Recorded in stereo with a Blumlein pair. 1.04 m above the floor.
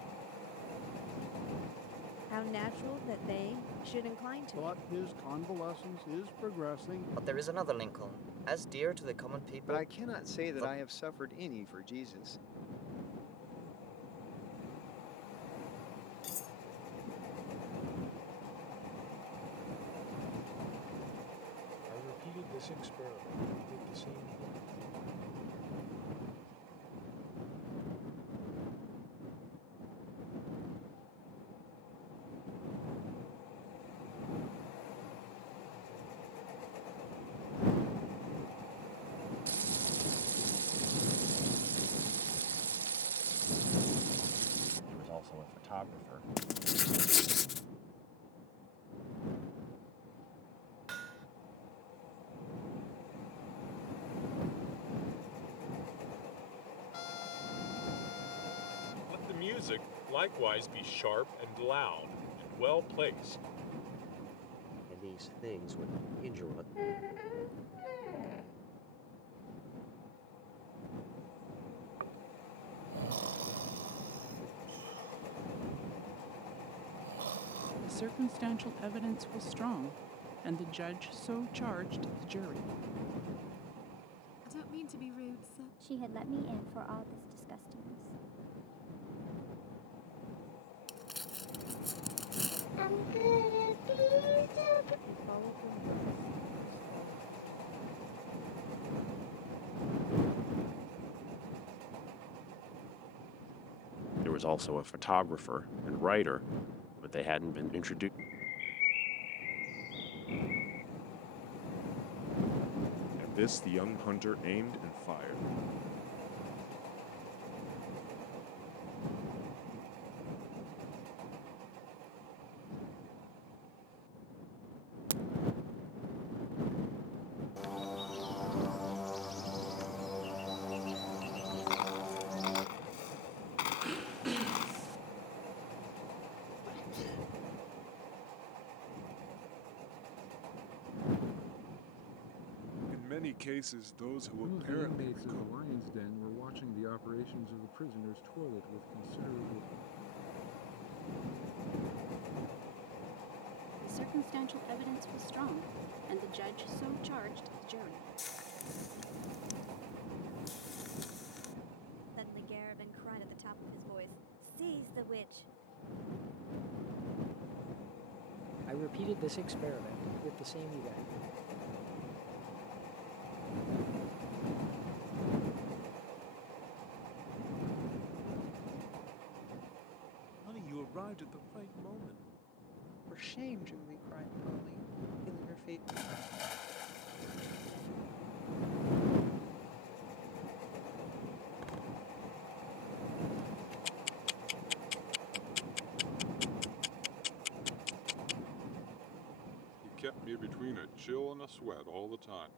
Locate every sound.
2.3 s a woman speaking: 45° left
4.5 s a man speaking: 30° left
7.2 s a man speaking: 25° right
9.7 s a man speaking: 30° left
16.2 s cutlery clinking: 35° left
21.9 s a man speaking: 15° right
39.5 s frying: 70° right
44.9 s a man speaking: 25° right
46.4 s writing: 25° left
50.9 s hammering: 25° right
56.9 s a trumpet: 45° left
59.1 s a man speaking: 50° left
64.9 s a man speaking: 5° right
66.8 s a squeak: 35° left
72.0 s snoring: 65° right
77.8 s a woman speaking: 20° right
84.5 s a woman speaking: 30° left
85.8 s a woman speaking: 30° right
90.9 s crumpling: straight ahead
92.8 s singing: 65° left
95.1 s a woman speaking: 70° left
104.2 s a man speaking: 15° left
108.2 s a bird: 45° left
113.2 s a man speaking: 50° left
125.1 s a crack: 65° right
127.6 s a bird: 5° left
131.7 s a dropped coin: 50° left
133.8 s throat clearing: 10° right
136.7 s a sneeze: 35° left
142.9 s a man speaking: 40° right
144.4 s a man speaking: 55° left
153.8 s a woman speaking: 50° right
158.2 s frying: 20° left
162.2 s a woman speaking: 65° right
168.7 s a man speaking: 30° right
180.5 s a man speaking: 5° right
183.1 s a woman speaking: 20° left
185.9 s a splash: 35° left
191.6 s a door slam: 15° right
193.8 s ticking: 35° left
199.8 s a man speaking: 30° right